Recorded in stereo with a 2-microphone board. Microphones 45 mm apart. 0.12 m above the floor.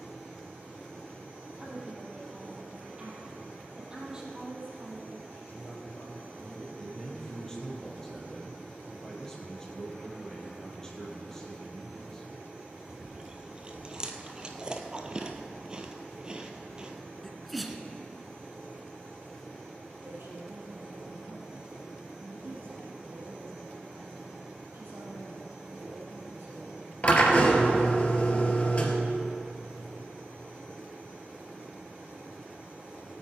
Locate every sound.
1.6 s a woman speaking: 20° right (ahead or behind), 4 m
5.3 s a man speaking: 40° left (ahead or behind), 4.5 m
6.8 s a man speaking: 15° left (ahead or behind), 3.5 m
12.9 s chewing: 20° right (ahead or behind), 1.2 m
17.2 s a sneeze: centre (ahead or behind), 1.2 m
20.0 s a woman speaking: 65° right (ahead or behind), 4 m
27.0 s a drill: 35° left (ahead or behind), 2.5 m